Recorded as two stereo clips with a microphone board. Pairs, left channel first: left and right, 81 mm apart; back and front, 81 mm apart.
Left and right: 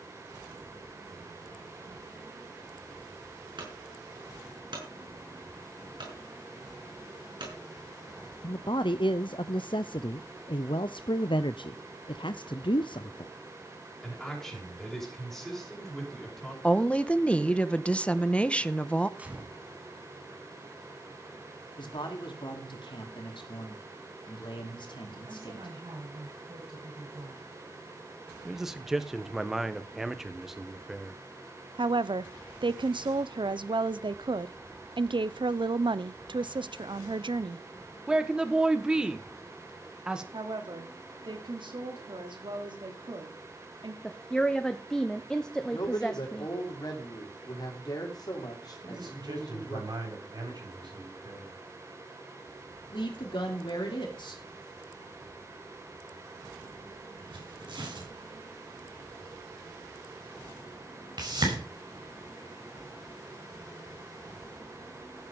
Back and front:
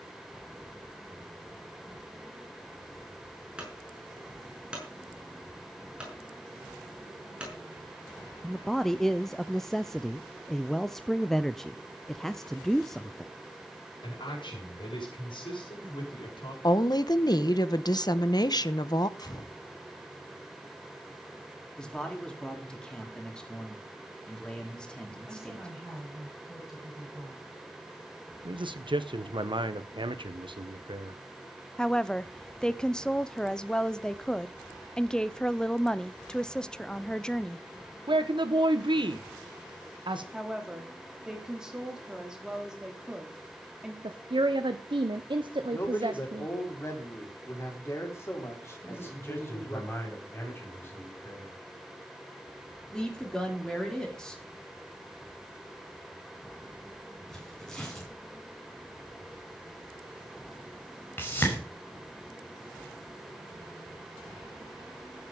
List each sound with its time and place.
3.6 s a clunk: 75° right, 6 m
8.4 s a man speaking: 95° left, 0.5 m
14.0 s a man speaking: 175° left, 5.5 m
16.6 s a woman speaking: 165° left, 0.9 m
19.2 s a gunshot: 160° right, 2.5 m
21.8 s a man speaking: 100° left, 4 m
25.3 s a woman speaking: 85° right, 9 m
28.4 s a man speaking: 5° right, 1.1 m
31.8 s a woman speaking: 100° right, 0.7 m
38.1 s a woman speaking: 10° right, 1.6 m
40.3 s a woman speaking: 80° right, 3 m
44.0 s a woman speaking: 10° left, 0.9 m
45.7 s a man speaking: 125° left, 4 m
48.8 s a man speaking: 115° right, 7.5 m
52.9 s a woman speaking: 100° left, 3 m
57.3 s tearing paper: 95° right, 7.5 m
61.2 s a whoosh: 115° right, 5 m